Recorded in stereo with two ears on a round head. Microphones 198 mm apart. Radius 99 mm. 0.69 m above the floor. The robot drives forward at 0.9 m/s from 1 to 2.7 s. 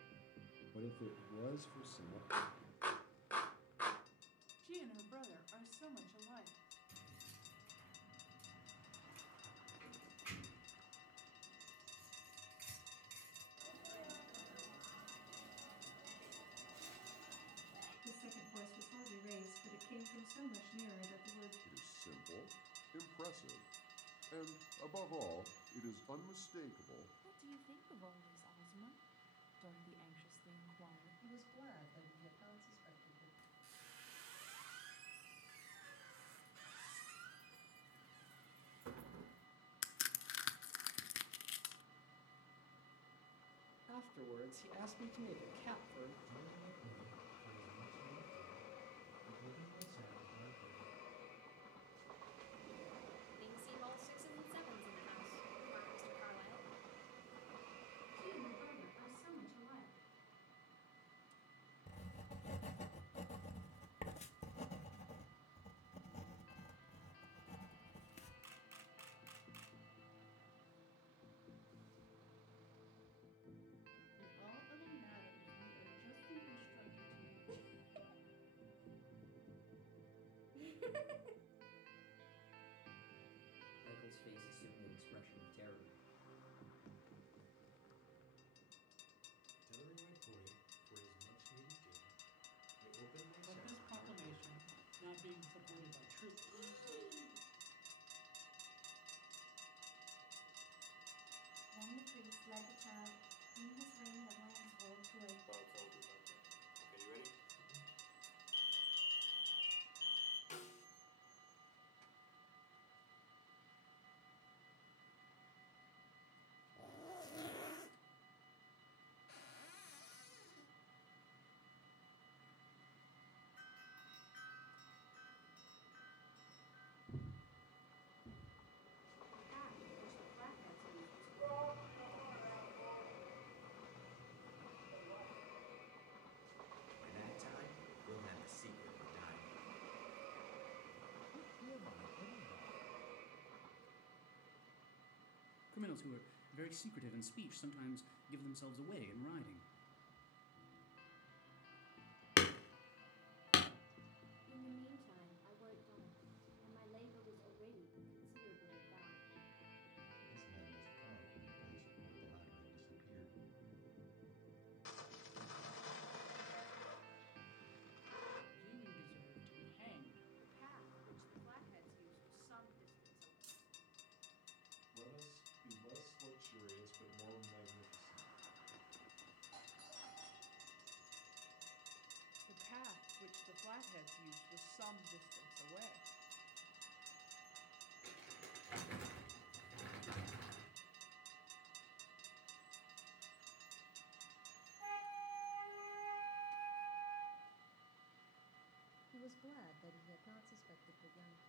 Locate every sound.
0.7 s a man speaking: 40° left (ahead or behind), 0.6 m; by 2.2 s 25° left (ahead or behind), 1.0 m
2.3 s a clap: 10° left (ahead or behind), 1.6 m
4.6 s a woman speaking: centre (ahead or behind), 1.9 m
6.9 s keys jangling: 10° right (ahead or behind), 4 m
13.6 s a sneeze: 15° right (ahead or behind), 3.5 m
18.0 s a woman speaking: 45° right (ahead or behind), 5 m
21.6 s a man speaking: 15° left (ahead or behind), 0.8 m
27.2 s a woman speaking: 5° right (ahead or behind), 0.7 m
31.2 s a woman speaking: 5° left (ahead or behind), 3.5 m
33.4 s a squeak: 70° right (ahead or behind), 0.7 m
39.8 s a crack: 60° left (ahead or behind), 0.5 m
43.9 s a man speaking: 35° right (ahead or behind), 1.1 m
46.2 s a man speaking: 45° right (ahead or behind), 4 m
49.8 s a splash: 45° left (ahead or behind), 0.7 m
53.4 s a woman speaking: 35° right (ahead or behind), 2.5 m
58.2 s a woman speaking: 55° right (ahead or behind), 6.5 m
61.9 s writing: 35° left (ahead or behind), 0.8 m
68.4 s a camera shutter: 15° right (ahead or behind), 1.0 m
74.2 s a woman speaking: 40° left (ahead or behind), 1.2 m
77.5 s laughter: 25° right (ahead or behind), 1.4 m
83.8 s a man speaking: 40° left (ahead or behind), 1.1 m
89.7 s a man speaking: 45° left (ahead or behind), 1.3 m
93.5 s a man speaking: 40° right (ahead or behind), 1.7 m
96.4 s breathing: 25° right (ahead or behind), 3 m
101.7 s a woman speaking: 20° right (ahead or behind), 5 m
105.5 s an alarm: 15° left (ahead or behind), 1.2 m
110.5 s a snare drum: 35° left (ahead or behind), 0.7 m
116.8 s a zipper: 20° left (ahead or behind), 0.7 m
119.3 s a cupboard door: 50° left (ahead or behind), 1.0 m
123.6 s a doorbell: 10° right (ahead or behind), 3.5 m
127.1 s breathing: 15° left (ahead or behind), 0.9 m
129.3 s a woman speaking: 55° right (ahead or behind), 6.5 m
131.4 s a shout: 70° right (ahead or behind), 2 m
137.0 s a man speaking: 50° right (ahead or behind), 2.5 m
141.3 s a man speaking: 20° left (ahead or behind), 0.5 m
145.7 s a man speaking: 40° left (ahead or behind), 0.7 m
152.4 s hammering: 50° left (ahead or behind), 0.6 m
154.5 s a woman speaking: 25° right (ahead or behind), 1.4 m
160.3 s a man speaking: 50° right (ahead or behind), 3.5 m
164.8 s sawing: 60° left (ahead or behind), 0.9 m
168.5 s a woman speaking: 30° left (ahead or behind), 1.4 m
170.4 s a woman speaking: 60° right (ahead or behind), 1.9 m
173.4 s crumpling: 65° right (ahead or behind), 3 m
174.9 s a man speaking: 15° right (ahead or behind), 3.5 m
179.5 s a doorbell: 20° right (ahead or behind), 5.5 m
182.5 s a woman speaking: 35° right (ahead or behind), 0.9 m
188.0 s crumpling: 5° right (ahead or behind), 4 m
194.8 s a flute: 25° right (ahead or behind), 4.5 m
199.1 s a woman speaking: 15° left (ahead or behind), 0.6 m